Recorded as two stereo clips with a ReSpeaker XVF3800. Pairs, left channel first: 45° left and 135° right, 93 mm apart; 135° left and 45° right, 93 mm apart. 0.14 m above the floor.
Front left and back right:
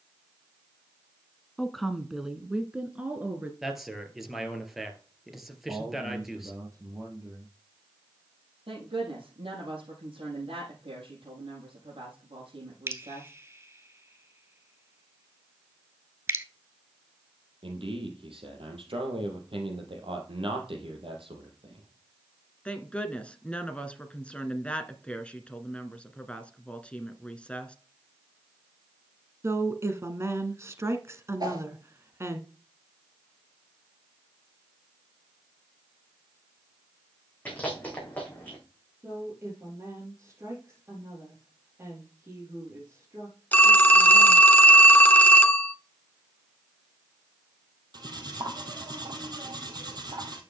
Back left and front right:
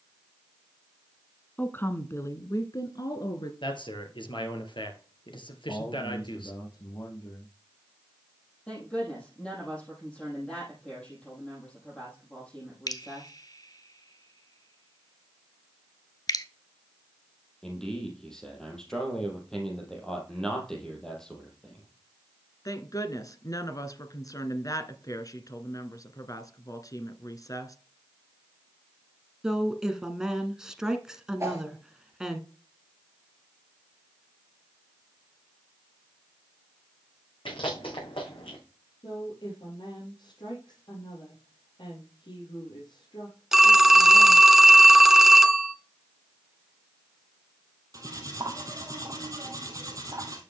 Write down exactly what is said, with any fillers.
Oh, come, Billy. We've been all over. That, sir, is my own affair. It is sufficient that I do so. About to wonder. Thank goodness none of us were concerned in that affair, she told the members of her basketball team at recess. Indeed, he said. I'm strongly of opinion that they ought not to hear that sort of thing. Thank goodness none of us were concerned in that affair, she told the members of her basketball team at recess. So if a man strikes another and So if a man strikes another and he who is struck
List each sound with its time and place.
1.6 s a woman speaking: 115° left, 1.1 m; by 3.5 s 160° left, 1.7 m
3.6 s a man speaking: 140° left, 2.5 m
5.7 s a man speaking: 170° left, 3.5 m
8.7 s a woman speaking: 150° right, 5 m
12.9 s dripping: 170° left, 1.0 m
17.6 s a man speaking: 140° right, 4 m
22.6 s a woman speaking: 115° left, 1.5 m
29.4 s a woman speaking: 125° right, 1.3 m
31.4 s a whoosh: 100° right, 2.5 m
37.5 s chewing: 115° left, 5 m
39.0 s a woman speaking: 160° left, 4 m
43.5 s a phone ringing: 30° left, 0.8 m
47.9 s cutlery clinking: 95° right, 2.5 m